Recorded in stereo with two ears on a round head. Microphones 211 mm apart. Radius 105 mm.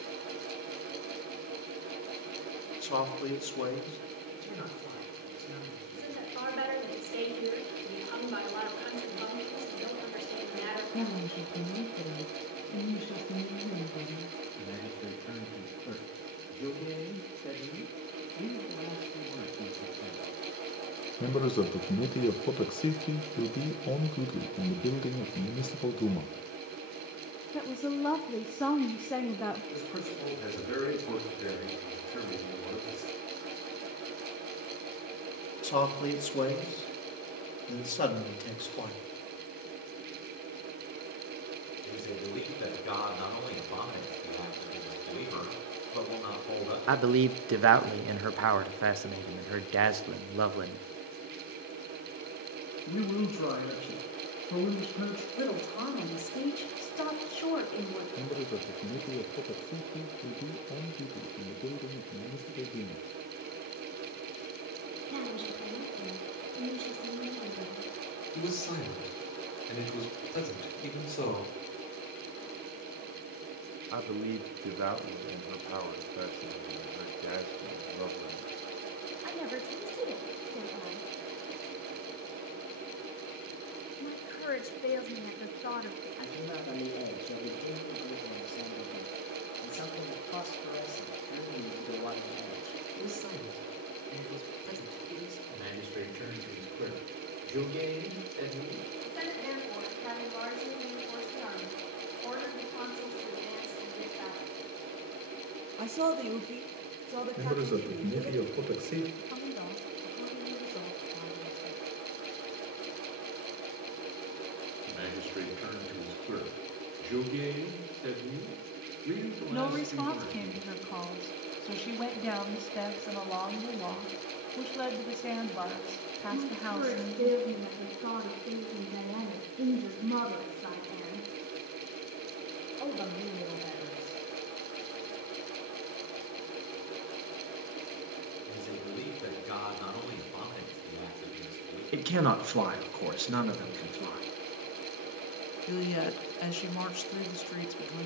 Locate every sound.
2.8 s a man speaking: 60° left (ahead or behind), 1.8 m
4.3 s a man speaking: 55° right (ahead or behind), 4.5 m
6.0 s a woman speaking: 55° right (ahead or behind), 4.5 m
10.9 s a woman speaking: 45° left (ahead or behind), 1.1 m
14.6 s a man speaking: 15° left (ahead or behind), 1.7 m
21.2 s a man speaking: 20° left (ahead or behind), 0.7 m
27.5 s a woman speaking: 10° left (ahead or behind), 0.6 m
29.7 s a man speaking: 15° left (ahead or behind), 8.5 m
35.6 s a man speaking: 35° left (ahead or behind), 1.9 m
41.8 s a man speaking: 75° left (ahead or behind), 5.5 m
46.9 s a man speaking: 60° right (ahead or behind), 0.7 m
52.9 s a man speaking: 70° left (ahead or behind), 1.6 m
55.4 s a woman speaking: 80° left, 3 m
58.2 s a man speaking: 25° left (ahead or behind), 0.6 m
65.1 s a woman speaking: 60° right (ahead or behind), 4.5 m
68.3 s a man speaking: 45° left (ahead or behind), 3.5 m
73.9 s a man speaking: 80° right, 0.7 m
79.2 s a woman speaking: 10° right (ahead or behind), 1.6 m
84.0 s a woman speaking: 40° left (ahead or behind), 0.9 m
86.2 s a man speaking: 70° left (ahead or behind), 1.5 m
93.0 s a man speaking: 70° right (ahead or behind), 2.5 m
95.5 s a man speaking: 45° right (ahead or behind), 3.5 m
99.0 s a woman speaking: 5° right (ahead or behind), 8 m
105.8 s a woman speaking: 25° right (ahead or behind), 0.8 m
107.4 s a man speaking: 40° right (ahead or behind), 1.4 m
109.2 s a woman speaking: 75° left (ahead or behind), 2 m
114.9 s a man speaking: 55° right (ahead or behind), 2.5 m
119.5 s a woman speaking: 5° left (ahead or behind), 2 m
126.3 s a woman speaking: 55° right (ahead or behind), 2.0 m
132.8 s a woman speaking: 15° right (ahead or behind), 2.5 m
138.5 s a man speaking: 70° left (ahead or behind), 4.5 m
141.9 s a man speaking: 50° right (ahead or behind), 1.1 m
145.7 s a woman speaking: 70° left (ahead or behind), 0.9 m